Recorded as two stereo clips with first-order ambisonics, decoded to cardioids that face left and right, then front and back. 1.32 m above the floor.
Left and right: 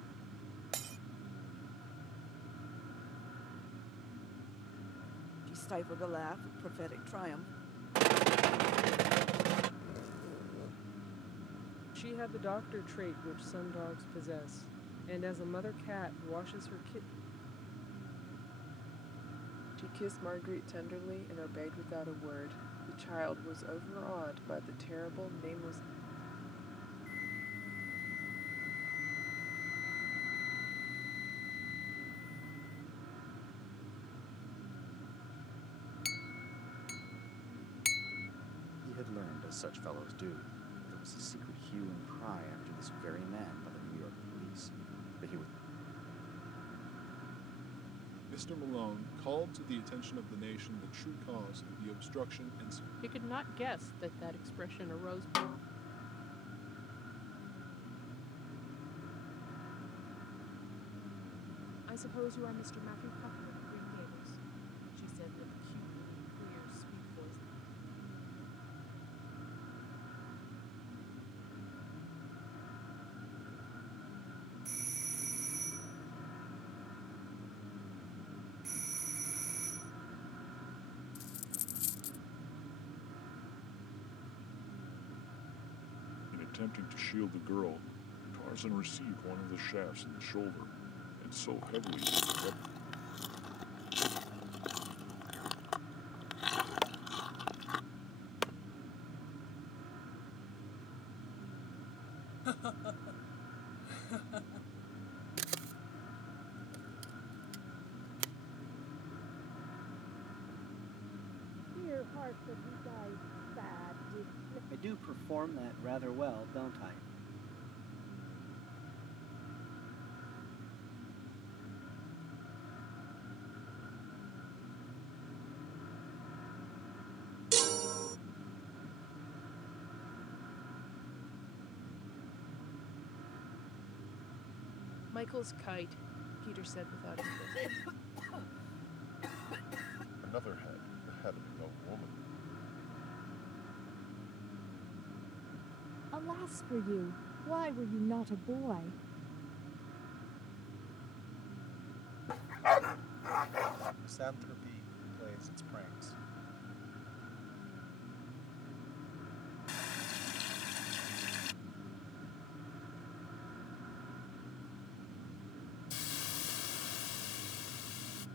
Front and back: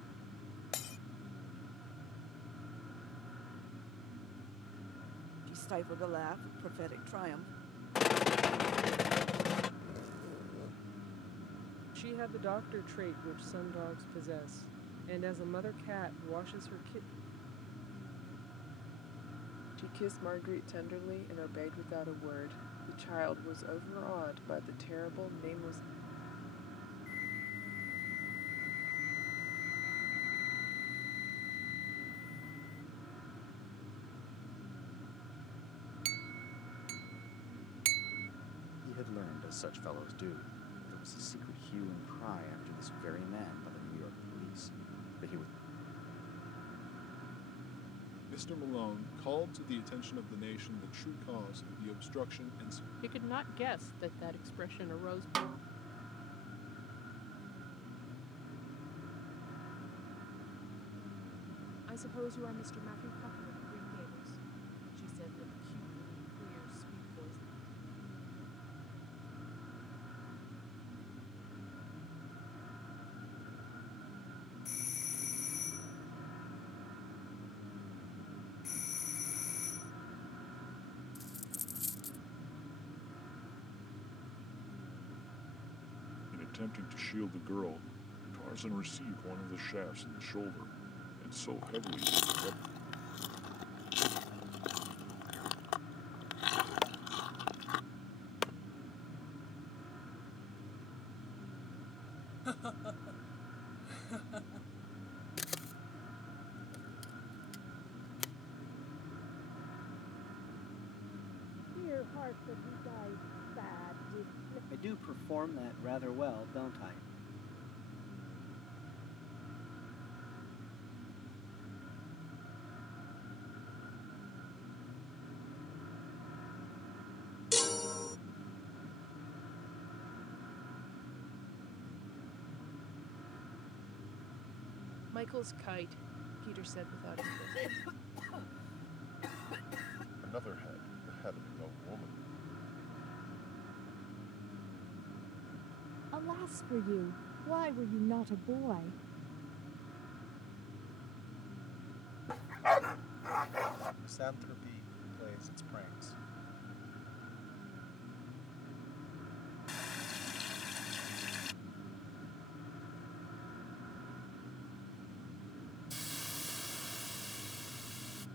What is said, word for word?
She stifled a laugh of prophetic triumph. She had the doctor trait which some dogs possess, and as a mother cat washes her kit. She kissed Marguerite tenderly and obeyed without a word. The child was overawed by the terrible, nameless... He had learned, as such fellows do, that there was a secret hue and cry after this very man by the New York police, that he would... Mister Malone called to the attention of the nation the true cause of the obstruction and... He could not guess that that expression arose... I suppose you are Mister Matthew Pucker of Green Gables, she said in a peculiarly clear, sweet voice. Attempting to shield the girl, Tarzan received one of the shafts in the shoulder, and so heavily that the head... Dear heart that he died sad, did I do perform that rather well, don't I? Michael's kite, Peter said without expression. Another head, the head of a young woman. Alas for you, why were you not a boy? Misanthropy plays its pranks.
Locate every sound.
0.7 s breaking glass: 40° right
5.5 s a woman speaking: 175° left
8.0 s a rattle: 70° right
9.8 s a zipper: 50° left
11.9 s a woman speaking: 165° left
19.8 s a woman speaking: straight ahead
27.1 s a flute: 30° left
36.0 s a clink: 165° left
38.9 s a man speaking: 30° right
48.3 s a man speaking: 35° right
53.0 s a woman speaking: 10° left
55.4 s a snare drum: 125° left
61.9 s a woman speaking: 85° left
74.7 s a doorbell: 35° right
81.2 s a dropped coin: 80° left
86.3 s a man speaking: 90° left
91.6 s chewing: 25° left
96.8 s chopping: 25° left
102.5 s laughter: 85° left
105.4 s a camera shutter: 75° right
111.8 s a woman speaking: 30° right
114.7 s a man speaking: 40° right
127.5 s a chime: 85° right
135.1 s a woman speaking: 150° left
137.2 s a cough: 35° left
140.2 s a man speaking: 90° left
146.1 s a woman speaking: 160° right
152.3 s a dog barking: 80° left
154.0 s a man speaking: 35° right
159.7 s a running tap: 65° left
165.9 s a hiss: 90° left